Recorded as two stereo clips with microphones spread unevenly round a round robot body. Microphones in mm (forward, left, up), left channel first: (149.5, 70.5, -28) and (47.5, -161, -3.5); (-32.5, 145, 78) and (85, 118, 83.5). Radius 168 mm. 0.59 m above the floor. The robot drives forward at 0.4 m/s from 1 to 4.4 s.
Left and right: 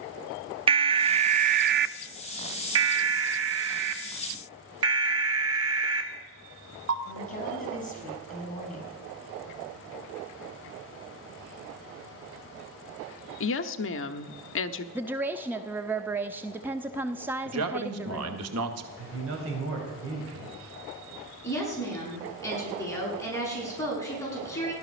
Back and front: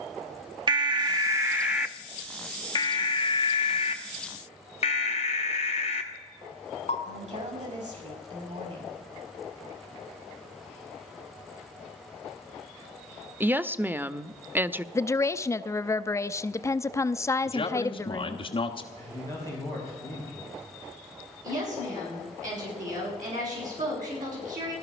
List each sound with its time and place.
0.7 s an alarm: 45° right, 0.6 m; by 7.0 s 165° right, 1.2 m
7.0 s a woman speaking: 10° left, 6 m
13.4 s a woman speaking: 60° left, 0.9 m
14.9 s a woman speaking: 160° left, 0.6 m
17.4 s a man speaking: 155° right, 1.3 m
19.0 s a man speaking: 80° right, 4 m
21.4 s a woman speaking: 10° right, 8 m